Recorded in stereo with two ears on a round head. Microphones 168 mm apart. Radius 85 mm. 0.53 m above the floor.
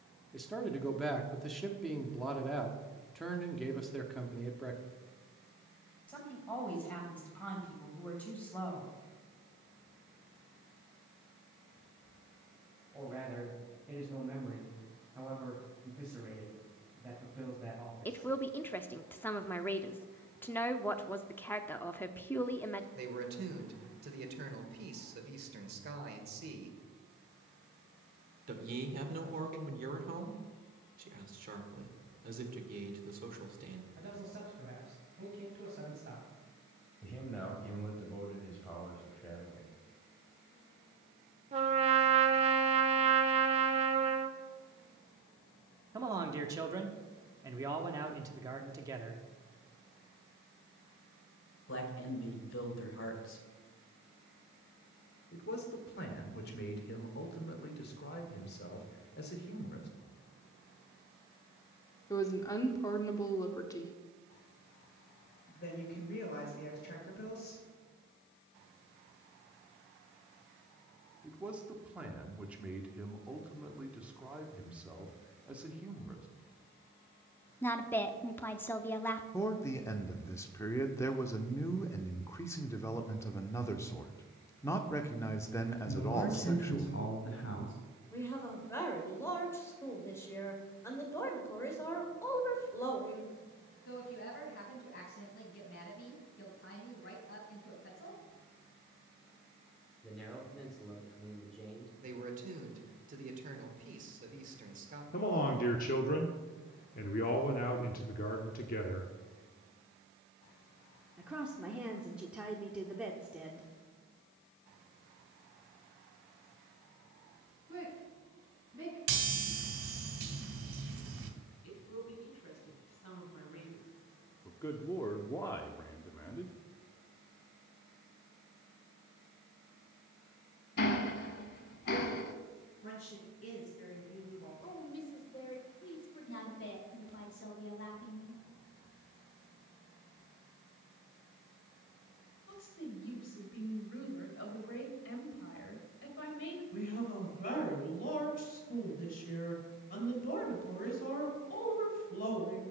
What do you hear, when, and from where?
0.3 s a man speaking: centre (ahead or behind), 1.1 m
6.1 s a woman speaking: 10° left (ahead or behind), 3.5 m
12.9 s a man speaking: 10° right (ahead or behind), 3 m
18.1 s a woman speaking: 10° left (ahead or behind), 0.7 m
22.9 s a man speaking: 55° right (ahead or behind), 1.8 m
28.5 s a man speaking: 45° right (ahead or behind), 1.7 m
34.0 s a man speaking: 55° right (ahead or behind), 3.5 m
37.0 s a man speaking: 10° left (ahead or behind), 2 m
41.5 s a trumpet: 30° right (ahead or behind), 0.7 m
45.9 s a man speaking: 15° right (ahead or behind), 1.0 m
51.7 s a man speaking: 70° left (ahead or behind), 2 m
55.3 s a man speaking: 55° left (ahead or behind), 1.9 m
62.1 s a woman speaking: 15° left (ahead or behind), 0.9 m
65.5 s a woman speaking: 55° left (ahead or behind), 2.5 m
71.2 s a man speaking: 5° right (ahead or behind), 1.2 m
77.6 s a woman speaking: 10° left (ahead or behind), 0.6 m
79.3 s a man speaking: 15° left (ahead or behind), 0.9 m
85.9 s a man speaking: 70° left (ahead or behind), 3 m
88.1 s a woman speaking: 15° left (ahead or behind), 2.5 m
93.8 s a woman speaking: 50° left (ahead or behind), 3 m
100.0 s a man speaking: centre (ahead or behind), 1.9 m
102.0 s a man speaking: 40° right (ahead or behind), 2 m
105.1 s a man speaking: 45° left (ahead or behind), 0.8 m
111.2 s a woman speaking: 5° right (ahead or behind), 1.0 m
117.7 s a woman speaking: 15° right (ahead or behind), 5 m
119.1 s a chime: 70° right (ahead or behind), 1.9 m
121.6 s a woman speaking: 35° left (ahead or behind), 4 m
124.5 s a man speaking: 15° left (ahead or behind), 0.7 m
130.8 s ticking: 55° left (ahead or behind), 1.0 m
132.8 s a woman speaking: 35° left (ahead or behind), 5 m
134.6 s a woman speaking: 25° left (ahead or behind), 1.8 m
136.3 s a woman speaking: 60° left (ahead or behind), 2.5 m
142.5 s a woman speaking: 65° left (ahead or behind), 3 m
146.7 s a woman speaking: 45° left (ahead or behind), 3 m